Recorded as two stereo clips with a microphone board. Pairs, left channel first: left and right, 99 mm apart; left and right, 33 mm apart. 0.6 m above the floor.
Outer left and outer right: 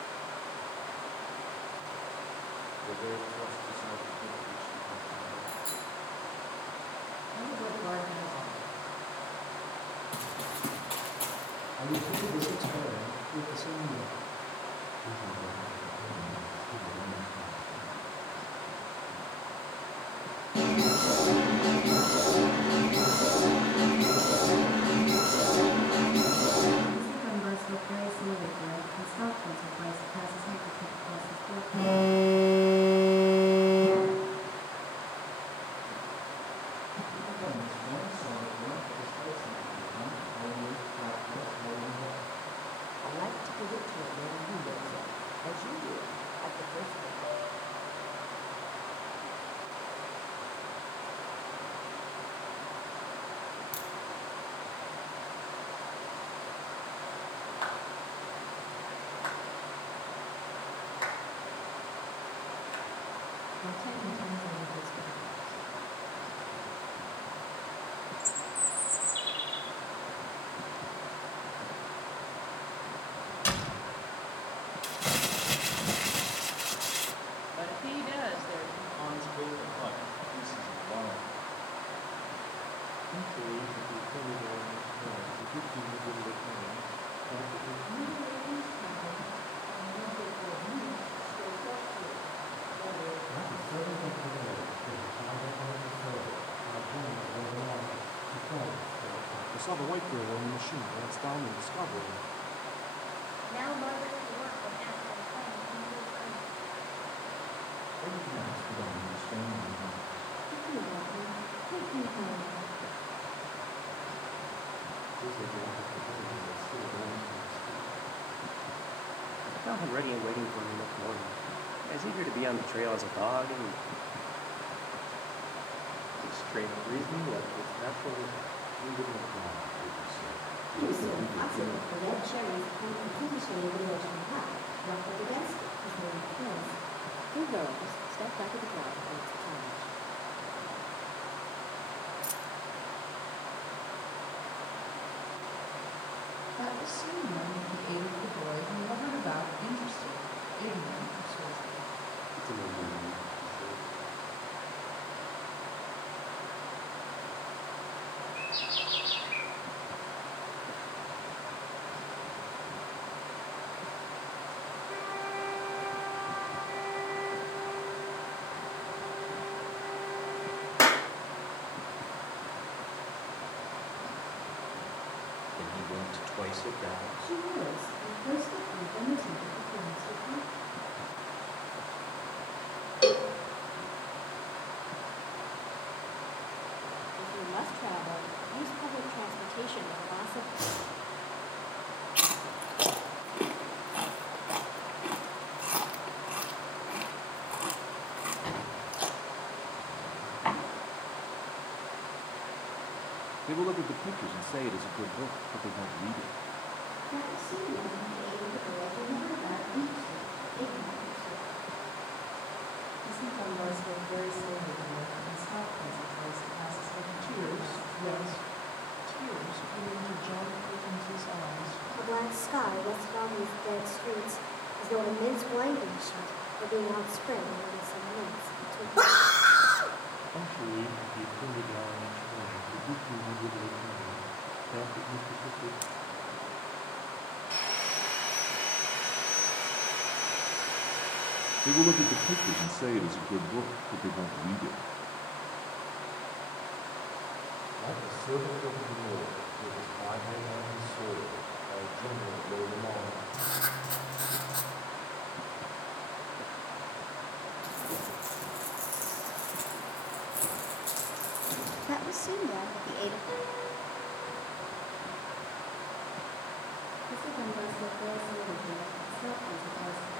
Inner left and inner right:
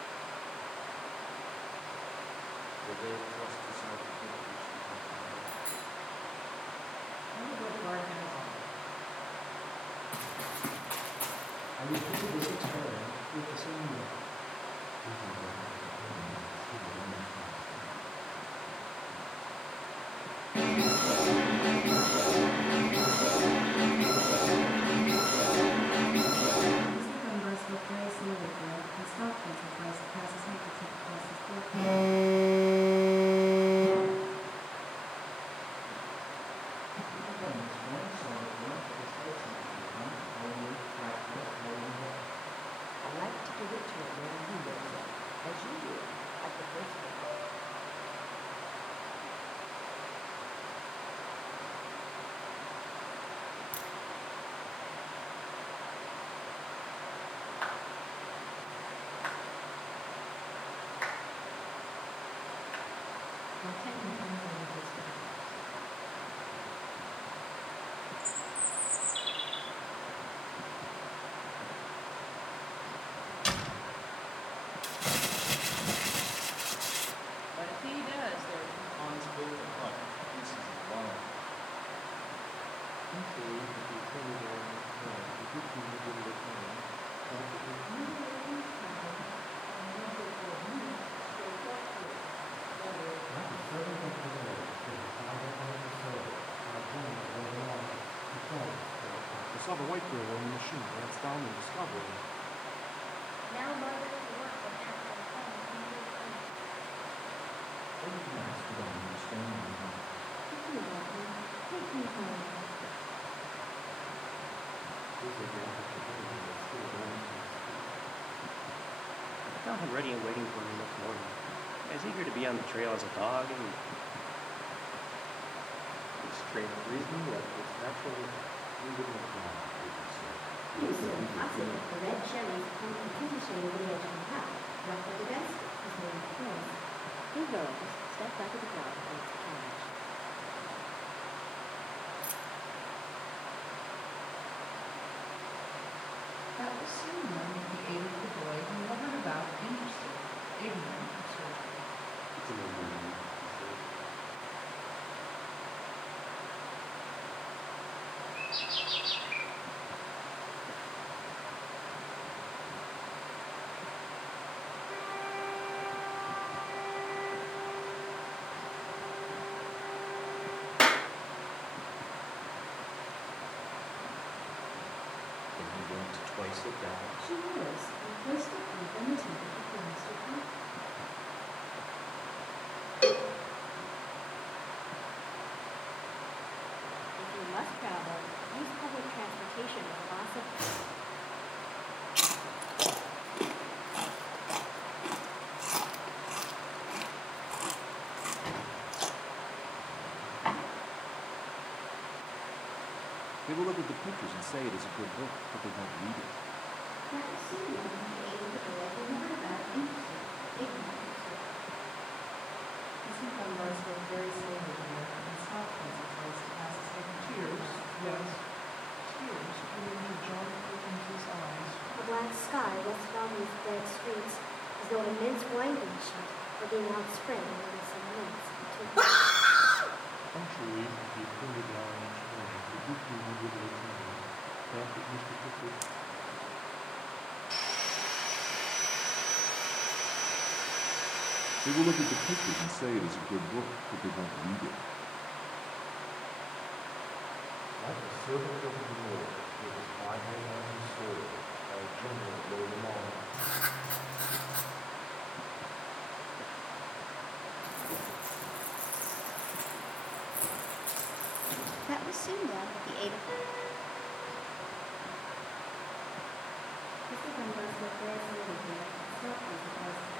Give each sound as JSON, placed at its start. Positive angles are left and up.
{"t": 2.8, "sound": "a man speaking", "side_deg": 40, "distance_m": 1.7}
{"t": 5.5, "sound": "a bicycle bell", "side_deg": 85, "distance_m": 9.0}
{"t": 7.3, "sound": "a man speaking", "side_deg": 35, "distance_m": 6.0}
{"t": 10.1, "sound": "running footsteps", "side_deg": 80, "distance_m": 3.5}
{"t": 11.8, "sound": "a man speaking", "side_deg": -40, "distance_m": 1.6}
{"t": 15.0, "sound": "a man speaking", "side_deg": 75, "distance_m": 2.5}
{"t": 20.6, "sound": "an alarm", "side_deg": 80, "distance_m": 9.0}
{"t": 26.9, "sound": "a woman speaking", "side_deg": -10, "distance_m": 6.5}
{"t": 31.7, "sound": "an alarm", "side_deg": 30, "distance_m": 8.0}
{"t": 37.1, "sound": "a man speaking", "side_deg": 70, "distance_m": 5.5}
{"t": 43.0, "sound": "a woman speaking", "side_deg": 25, "distance_m": 2.0}
{"t": 47.2, "sound": "a piano", "side_deg": 75, "distance_m": 5.0}
{"t": 53.7, "sound": "a crack", "side_deg": 70, "distance_m": 3.0}
{"t": 57.6, "sound": "a clap", "side_deg": 60, "distance_m": 4.5}
{"t": 63.6, "sound": "a woman speaking", "side_deg": 45, "distance_m": 5.0}
{"t": 68.2, "sound": "a bird", "side_deg": 20, "distance_m": 0.7}
{"t": 73.5, "sound": "a door slam", "side_deg": 25, "distance_m": 1.8}
{"t": 74.8, "sound": "crumpling", "side_deg": -5, "distance_m": 0.7}
{"t": 77.6, "sound": "a woman speaking", "side_deg": -10, "distance_m": 1.2}
{"t": 79.0, "sound": "a man speaking", "side_deg": 10, "distance_m": 3.0}
{"t": 83.1, "sound": "a man speaking", "side_deg": -15, "distance_m": 1.0}
{"t": 87.8, "sound": "a woman speaking", "side_deg": 50, "distance_m": 7.5}
{"t": 93.3, "sound": "a man speaking", "side_deg": 65, "distance_m": 3.5}
{"t": 99.5, "sound": "a man speaking", "side_deg": 55, "distance_m": 1.3}
{"t": 103.5, "sound": "a woman speaking", "side_deg": 5, "distance_m": 1.6}
{"t": 108.0, "sound": "a man speaking", "side_deg": 5, "distance_m": 3.0}
{"t": 110.5, "sound": "a woman speaking", "side_deg": 55, "distance_m": 1.4}
{"t": 115.2, "sound": "a man speaking", "side_deg": 65, "distance_m": 8.0}
{"t": 119.6, "sound": "a man speaking", "side_deg": -35, "distance_m": 0.7}
{"t": 126.2, "sound": "a man speaking", "side_deg": 5, "distance_m": 1.3}
{"t": 128.8, "sound": "a man speaking", "side_deg": -25, "distance_m": 1.5}
{"t": 130.8, "sound": "a woman speaking", "side_deg": 55, "distance_m": 8.0}
{"t": 137.3, "sound": "a woman speaking", "side_deg": -40, "distance_m": 1.1}
{"t": 142.2, "sound": "a dropped coin", "side_deg": -50, "distance_m": 1.0}
{"t": 146.6, "sound": "a woman speaking", "side_deg": 50, "distance_m": 4.5}
{"t": 152.4, "sound": "a man speaking", "side_deg": 40, "distance_m": 1.7}
{"t": 158.3, "sound": "a bird", "side_deg": 20, "distance_m": 3.5}
{"t": 164.9, "sound": "a flute", "side_deg": -10, "distance_m": 2.5}
{"t": 170.8, "sound": "a clap", "side_deg": 30, "distance_m": 0.9}
{"t": 175.6, "sound": "a man speaking", "side_deg": 0, "distance_m": 1.9}
{"t": 177.2, "sound": "a woman speaking", "side_deg": -15, "distance_m": 6.0}
{"t": 183.0, "sound": "a cowbell", "side_deg": 55, "distance_m": 0.8}
{"t": 187.2, "sound": "a woman speaking", "side_deg": 60, "distance_m": 1.6}
{"t": 190.6, "sound": "a whoosh", "side_deg": 45, "distance_m": 4.0}
{"t": 192.2, "sound": "chewing", "side_deg": -15, "distance_m": 0.9}
{"t": 198.4, "sound": "a drawer", "side_deg": 15, "distance_m": 1.5}
{"t": 203.5, "sound": "a man speaking", "side_deg": 15, "distance_m": 0.6}
{"t": 207.1, "sound": "a woman speaking", "side_deg": 60, "distance_m": 9.0}
{"t": 213.1, "sound": "a woman speaking", "side_deg": 75, "distance_m": 4.5}
{"t": 217.2, "sound": "a woman speaking", "side_deg": 50, "distance_m": 2.5}
{"t": 222.0, "sound": "a woman speaking", "side_deg": 40, "distance_m": 1.6}
{"t": 229.0, "sound": "a scream", "side_deg": 30, "distance_m": 2.0}
{"t": 230.3, "sound": "a man speaking", "side_deg": 20, "distance_m": 1.1}
{"t": 235.8, "sound": "a pop", "side_deg": -15, "distance_m": 1.2}
{"t": 237.5, "sound": "sawing", "side_deg": 20, "distance_m": 2.0}
{"t": 241.7, "sound": "a man speaking", "side_deg": -5, "distance_m": 0.6}
{"t": 247.8, "sound": "a man speaking", "side_deg": 45, "distance_m": 3.5}
{"t": 253.3, "sound": "writing", "side_deg": 55, "distance_m": 2.0}
{"t": 257.6, "sound": "crumpling", "side_deg": 75, "distance_m": 5.0}
{"t": 261.9, "sound": "a woman speaking", "side_deg": 30, "distance_m": 1.0}
{"t": 263.3, "sound": "a piano", "side_deg": 40, "distance_m": 2.5}
{"t": 267.1, "sound": "a woman speaking", "side_deg": 50, "distance_m": 5.0}